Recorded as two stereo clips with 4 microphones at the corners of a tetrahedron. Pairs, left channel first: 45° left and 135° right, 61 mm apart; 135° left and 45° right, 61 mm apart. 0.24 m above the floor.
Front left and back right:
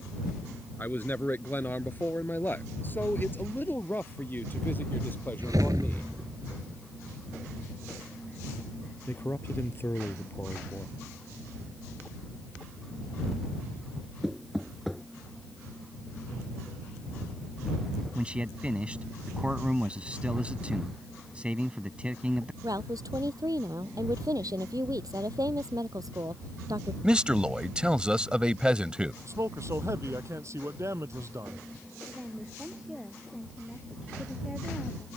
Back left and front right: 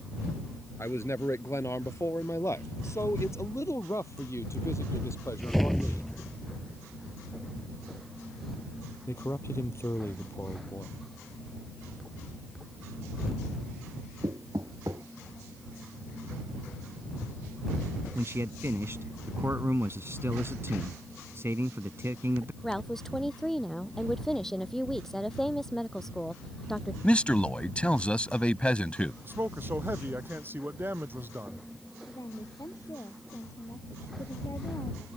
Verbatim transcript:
I was never at Glenarm before in my life, so it's a little rough for you to visit your displeasure on me. They corrupted him thoroughly, the poor boy. When she had finished, the courtroom was as still as a tomb, saving for the ticking of the... Ralph was twenty-three now, and would finish in a few weeks at a famous medical school. Doctor Mister Lloyd tells us of a peasant who... Smoke is so heavy, I can't see what damage was done.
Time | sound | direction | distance
0.8 | a man speaking | 100° left | ?
5.4 | a whoosh | 135° right | ?
9.1 | a man speaking | 95° left | ?
14.2 | knocking | 45° right | ?
18.1 | a man speaking | 70° right | ?
22.6 | a woman speaking | 140° right | ?
27.0 | a man speaking | 175° left | ?
29.2 | a man speaking | 95° right | ?
32.1 | a woman speaking | 150° left | ?